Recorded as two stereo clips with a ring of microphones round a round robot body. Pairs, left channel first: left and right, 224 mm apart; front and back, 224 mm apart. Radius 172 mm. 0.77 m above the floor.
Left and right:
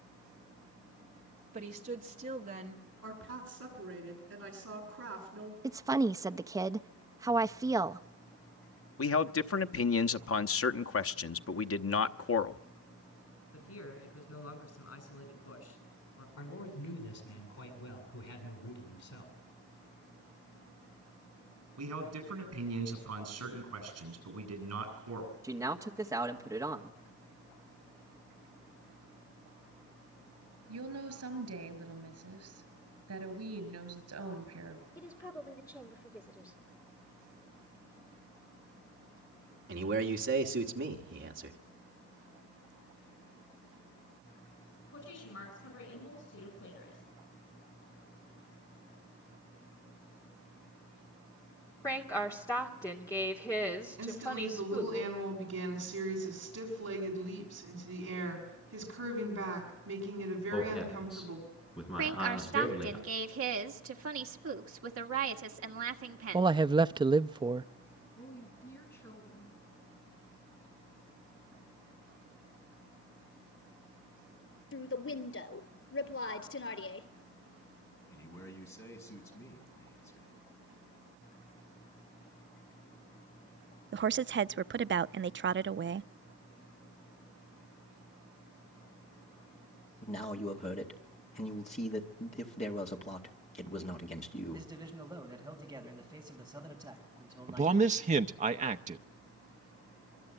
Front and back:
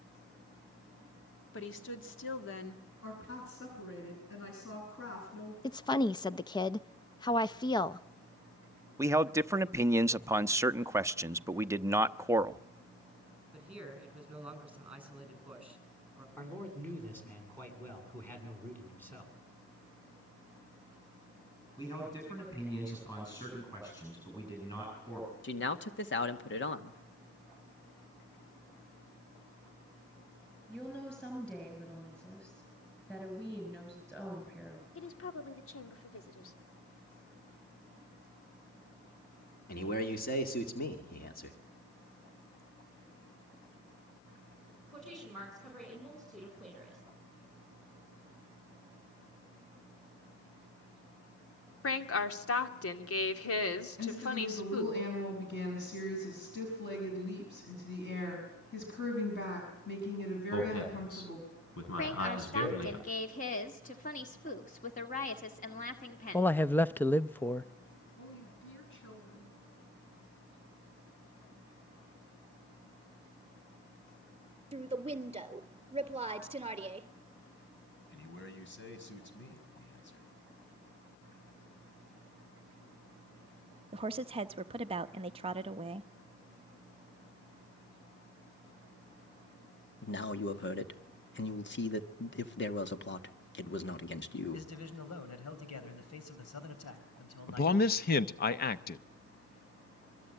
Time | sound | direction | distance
1.5 | a woman speaking | 35° right | 2 m
3.0 | a woman speaking | 50° right | 8.5 m
5.6 | a woman speaking | 40° right | 0.6 m
9.0 | a man speaking | 100° left | 1.0 m
13.5 | a man speaking | 95° left | 8.5 m
16.4 | a man speaking | 80° left | 8.5 m
21.8 | a man speaking | 80° right | 9 m
25.4 | a man speaking | 15° right | 1.7 m
30.7 | a woman speaking | 85° right | 5.5 m
35.0 | a woman speaking | 10° left | 2.5 m
39.7 | a man speaking | 55° right | 2.5 m
44.9 | a woman speaking | 90° left | 7.5 m
51.8 | a woman speaking | 10° left | 2.5 m
54.0 | a woman speaking | 55° right | 6 m
60.5 | a man speaking | 15° left | 6.5 m
62.0 | a woman speaking | 60° right | 1.6 m
66.3 | a man speaking | 65° right | 0.5 m
68.2 | a woman speaking | 30° left | 8 m
74.7 | a woman speaking | 115° left | 3 m
78.1 | a man speaking | 35° left | 5 m
83.9 | a woman speaking | 120° right | 0.6 m
90.0 | a man speaking | 30° left | 2 m
94.5 | a man speaking | 10° right | 4 m
97.5 | a man speaking | 40° right | 0.7 m